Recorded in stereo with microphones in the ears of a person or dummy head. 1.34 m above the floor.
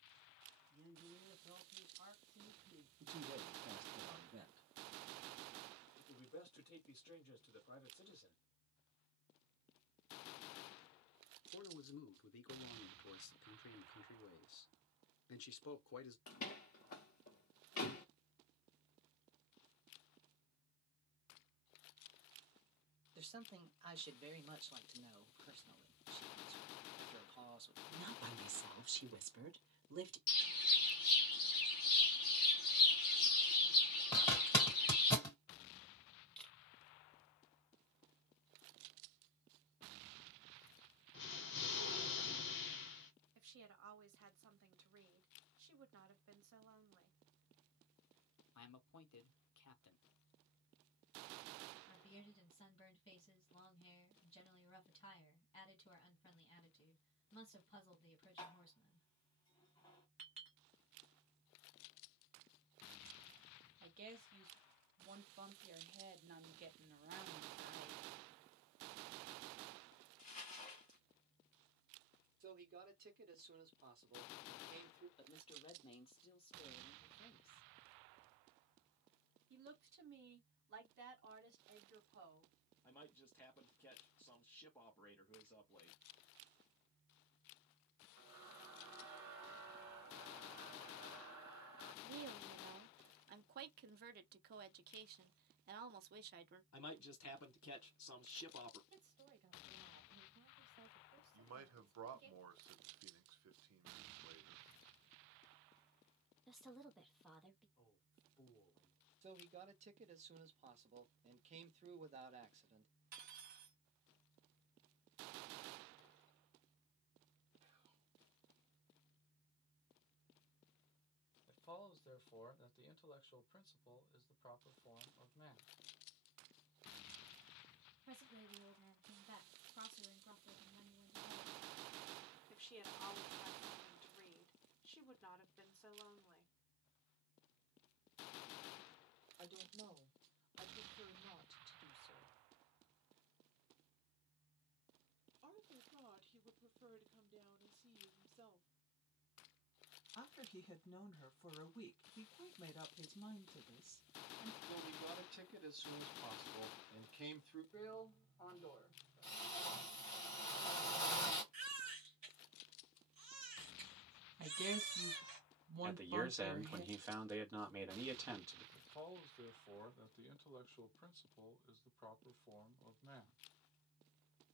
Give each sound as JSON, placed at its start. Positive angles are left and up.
{"t": 0.7, "sound": "a man speaking", "side_deg": -40, "distance_m": 1.3}
{"t": 3.0, "sound": "a man speaking", "side_deg": -35, "distance_m": 0.6}
{"t": 6.0, "sound": "a man speaking", "side_deg": 45, "distance_m": 0.9}
{"t": 11.5, "sound": "a man speaking", "side_deg": 65, "distance_m": 0.6}
{"t": 16.3, "sound": "a door slam", "side_deg": 45, "distance_m": 0.7}
{"t": 23.1, "sound": "a man speaking", "side_deg": -20, "distance_m": 0.5}
{"t": 27.9, "sound": "a woman speaking", "side_deg": -50, "distance_m": 0.9}
{"t": 30.3, "sound": "a bird", "side_deg": 45, "distance_m": 0.5}
{"t": 34.1, "sound": "a zipper", "side_deg": 25, "distance_m": 1.2}
{"t": 36.4, "sound": "a camera shutter", "side_deg": 10, "distance_m": 0.6}
{"t": 41.1, "sound": "an explosion", "side_deg": 55, "distance_m": 0.9}
{"t": 43.4, "sound": "a woman speaking", "side_deg": -60, "distance_m": 0.9}
{"t": 48.5, "sound": "a man speaking", "side_deg": 85, "distance_m": 0.6}
{"t": 51.9, "sound": "a woman speaking", "side_deg": 30, "distance_m": 1.3}
{"t": 58.4, "sound": "dishes clattering", "side_deg": 30, "distance_m": 1.4}
{"t": 60.2, "sound": "a clink", "side_deg": -35, "distance_m": 1.4}
{"t": 63.8, "sound": "a woman speaking", "side_deg": -35, "distance_m": 0.6}
{"t": 70.2, "sound": "crumpling", "side_deg": 45, "distance_m": 0.8}
{"t": 72.4, "sound": "a man speaking", "side_deg": -35, "distance_m": 0.9}
{"t": 75.2, "sound": "a woman speaking", "side_deg": 35, "distance_m": 0.8}
{"t": 79.5, "sound": "a woman speaking", "side_deg": -50, "distance_m": 1.1}
{"t": 82.8, "sound": "a man speaking", "side_deg": 15, "distance_m": 0.6}
{"t": 88.2, "sound": "a squeak", "side_deg": -45, "distance_m": 1.0}
{"t": 92.0, "sound": "a woman speaking", "side_deg": -40, "distance_m": 0.5}
{"t": 96.7, "sound": "a man speaking", "side_deg": 80, "distance_m": 0.9}
{"t": 98.9, "sound": "a woman speaking", "side_deg": -35, "distance_m": 1.2}
{"t": 101.3, "sound": "a man speaking", "side_deg": -80, "distance_m": 0.7}
{"t": 106.5, "sound": "a woman speaking", "side_deg": 5, "distance_m": 0.7}
{"t": 107.8, "sound": "a man speaking", "side_deg": 25, "distance_m": 1.0}
{"t": 109.2, "sound": "a man speaking", "side_deg": -25, "distance_m": 0.5}
{"t": 113.1, "sound": "cutlery clinking", "side_deg": -40, "distance_m": 0.8}
{"t": 117.6, "sound": "whispering", "side_deg": -25, "distance_m": 1.1}
{"t": 121.5, "sound": "a man speaking", "side_deg": 30, "distance_m": 1.2}
{"t": 128.1, "sound": "a woman speaking", "side_deg": -35, "distance_m": 0.8}
{"t": 132.5, "sound": "a woman speaking", "side_deg": 15, "distance_m": 1.0}
{"t": 139.4, "sound": "a woman speaking", "side_deg": -25, "distance_m": 1.0}
{"t": 145.4, "sound": "a woman speaking", "side_deg": -25, "distance_m": 1.0}
{"t": 150.2, "sound": "a woman speaking", "side_deg": 30, "distance_m": 1.3}
{"t": 154.7, "sound": "a man speaking", "side_deg": 5, "distance_m": 1.2}
{"t": 157.7, "sound": "a drill", "side_deg": 30, "distance_m": 1.3}
{"t": 161.5, "sound": "a baby crying", "side_deg": -35, "distance_m": 1.5}
{"t": 164.4, "sound": "a woman speaking", "side_deg": -45, "distance_m": 1.3}
{"t": 165.8, "sound": "a man speaking", "side_deg": -10, "distance_m": 0.7}
{"t": 168.7, "sound": "a man speaking", "side_deg": 15, "distance_m": 1.2}